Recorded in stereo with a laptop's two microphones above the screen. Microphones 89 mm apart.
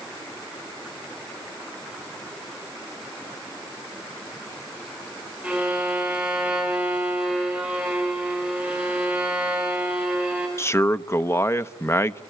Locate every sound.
5.4 s a violin: 10° right (ahead or behind), 7 m
10.6 s a man speaking: 30° left (ahead or behind), 0.7 m